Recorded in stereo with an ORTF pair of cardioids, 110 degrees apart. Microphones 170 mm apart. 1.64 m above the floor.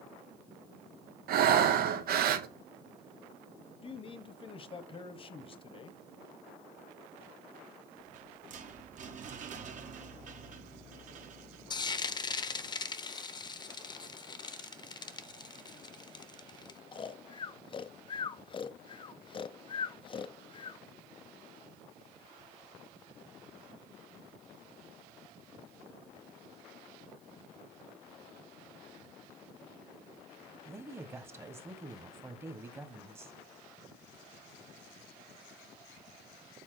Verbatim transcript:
Do you mean to finish that pair of shoes today? Lady Augusta is looking out for daily governance.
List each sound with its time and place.
1.3 s breathing: 65° right, 1.0 m
3.8 s a man speaking: 30° left, 1.0 m
8.0 s a rattle: 50° right, 1.5 m
11.7 s frying: 25° left, 0.9 m
16.9 s snoring: 30° left, 0.6 m
30.6 s a woman speaking: 15° right, 1.3 m